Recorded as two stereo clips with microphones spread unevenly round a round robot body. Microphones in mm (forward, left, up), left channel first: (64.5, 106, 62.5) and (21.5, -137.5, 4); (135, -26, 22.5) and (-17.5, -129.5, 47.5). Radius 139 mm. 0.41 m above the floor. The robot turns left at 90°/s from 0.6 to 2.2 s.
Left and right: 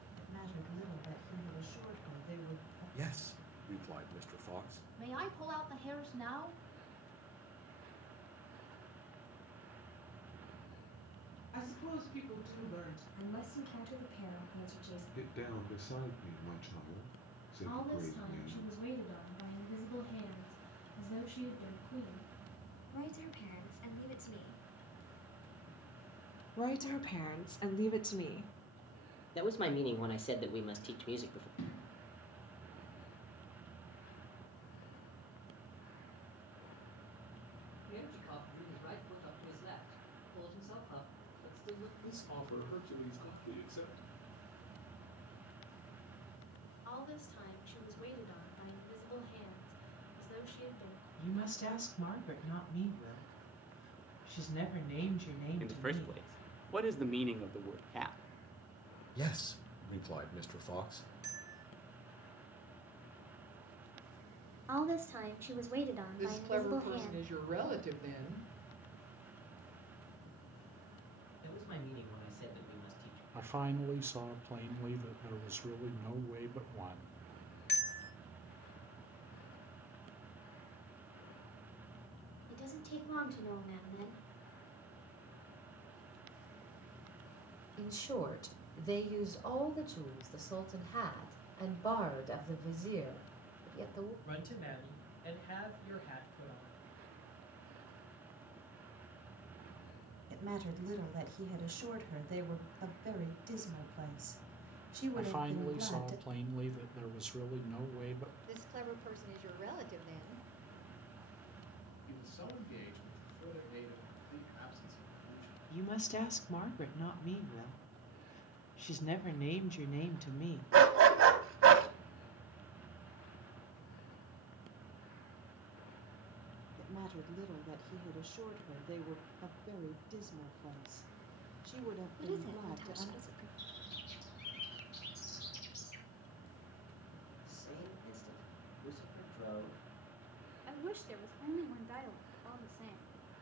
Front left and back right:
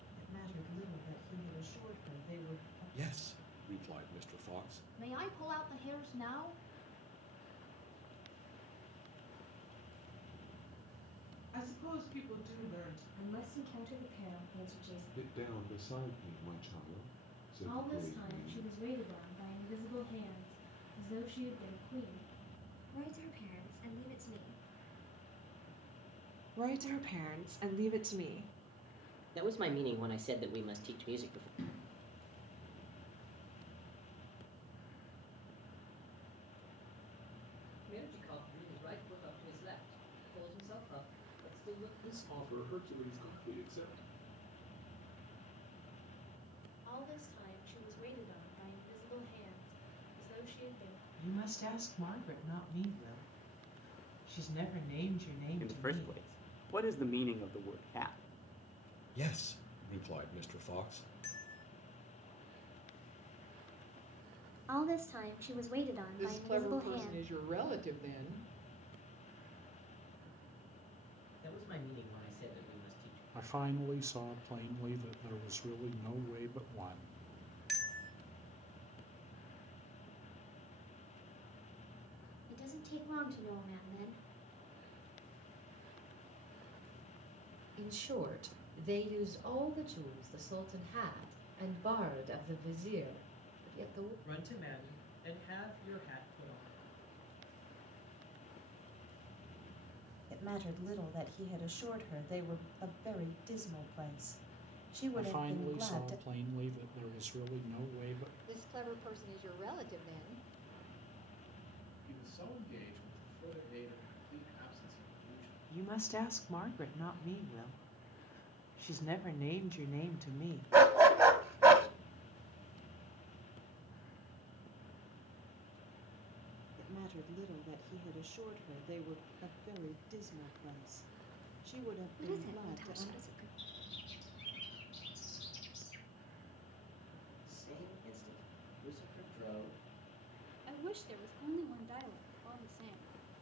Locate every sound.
0.2 s a woman speaking: 145° right, 6.5 m; by 2.8 s 70° left, 6.5 m
2.9 s a man speaking: 135° right, 0.8 m
5.0 s a woman speaking: 10° right, 3.5 m
11.5 s a woman speaking: 20° left, 4.5 m
13.2 s a woman speaking: 50° left, 4.5 m
15.2 s a man speaking: 45° left, 1.1 m
17.6 s a woman speaking: 50° left, 4.5 m
22.9 s a woman speaking: 75° left, 2 m
26.6 s a woman speaking: 160° left, 0.8 m
29.4 s a man speaking: 155° left, 1.1 m
31.6 s an explosion: 55° left, 4 m
37.9 s a man speaking: 60° left, 4.5 m
42.0 s a man speaking: 60° left, 7 m
46.9 s a woman speaking: 55° left, 1.8 m
51.2 s a woman speaking: 35° left, 3 m
55.6 s a man speaking: 25° right, 0.9 m
59.1 s a man speaking: straight ahead, 1.2 m
61.2 s a bell: 35° right, 2.5 m
64.7 s a woman speaking: 70° right, 1.1 m
66.2 s a woman speaking: 105° right, 1.5 m
71.4 s a man speaking: 70° left, 6.5 m
73.3 s a man speaking: 70° right, 0.8 m
77.7 s a bell: 110° left, 1.4 m
82.5 s a woman speaking: 25° left, 3.5 m
87.8 s a woman speaking: 165° left, 1.3 m
94.2 s a woman speaking: 20° left, 3.5 m
100.3 s a woman speaking: 60° right, 2 m
105.2 s a man speaking: 160° right, 0.9 m
108.5 s a woman speaking: 80° right, 1.2 m
112.1 s a man speaking: 65° left, 3.5 m
115.7 s a woman speaking: 35° left, 0.7 m
120.7 s a dog barking: 65° right, 1.3 m
126.8 s a woman speaking: 110° right, 0.9 m
132.2 s a woman speaking: 135° right, 1.0 m
133.6 s a bird: 25° left, 3 m
137.4 s a man speaking: 60° left, 3.5 m
140.7 s a woman speaking: 125° right, 1.1 m